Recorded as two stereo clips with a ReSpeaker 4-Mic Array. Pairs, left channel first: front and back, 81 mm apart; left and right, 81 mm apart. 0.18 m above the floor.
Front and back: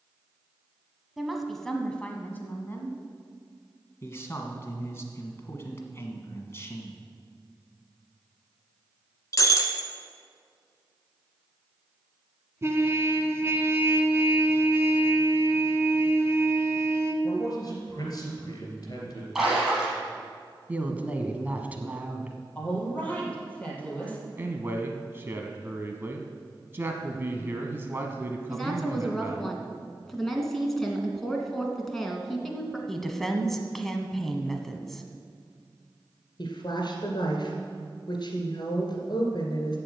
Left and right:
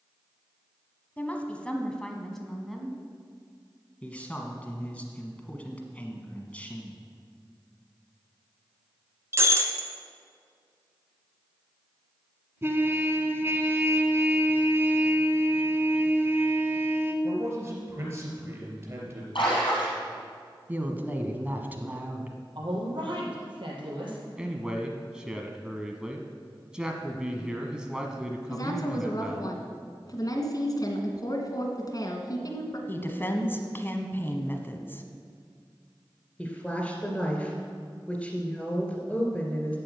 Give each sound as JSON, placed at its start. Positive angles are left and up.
{"t": 1.2, "sound": "a woman speaking", "azimuth_deg": 105, "distance_m": 1.3}
{"t": 4.0, "sound": "a man speaking", "azimuth_deg": 30, "distance_m": 1.4}
{"t": 9.3, "sound": "breaking glass", "azimuth_deg": -40, "distance_m": 1.1}
{"t": 12.6, "sound": "a trumpet", "azimuth_deg": -140, "distance_m": 1.1}
{"t": 17.2, "sound": "a man speaking", "azimuth_deg": -35, "distance_m": 3.5}
{"t": 19.4, "sound": "a splash", "azimuth_deg": 100, "distance_m": 5.0}
{"t": 20.7, "sound": "a woman speaking", "azimuth_deg": -130, "distance_m": 1.2}
{"t": 22.6, "sound": "a woman speaking", "azimuth_deg": -70, "distance_m": 4.0}
{"t": 24.4, "sound": "a man speaking", "azimuth_deg": -160, "distance_m": 1.1}
{"t": 28.5, "sound": "a woman speaking", "azimuth_deg": 85, "distance_m": 1.9}
{"t": 32.9, "sound": "a woman speaking", "azimuth_deg": 85, "distance_m": 1.2}
{"t": 36.4, "sound": "a woman speaking", "azimuth_deg": 15, "distance_m": 1.9}